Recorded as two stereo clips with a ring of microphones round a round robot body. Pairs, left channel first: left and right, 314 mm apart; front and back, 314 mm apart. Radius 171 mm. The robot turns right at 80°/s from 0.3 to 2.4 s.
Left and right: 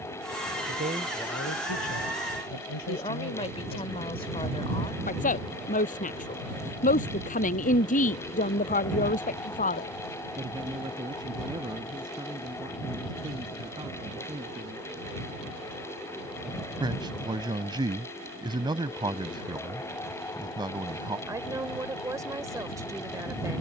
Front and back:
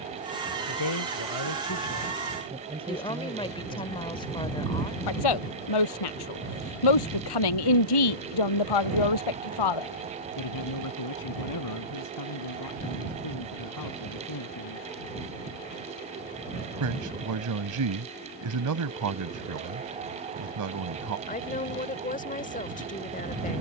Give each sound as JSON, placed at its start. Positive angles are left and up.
{"t": 0.7, "sound": "a man speaking", "azimuth_deg": -35}
{"t": 2.9, "sound": "a woman speaking", "azimuth_deg": 50}
{"t": 5.1, "sound": "a woman speaking", "azimuth_deg": 20}
{"t": 10.4, "sound": "a man speaking", "azimuth_deg": -10}
{"t": 16.8, "sound": "a man speaking", "azimuth_deg": -165}
{"t": 21.3, "sound": "a woman speaking", "azimuth_deg": -20}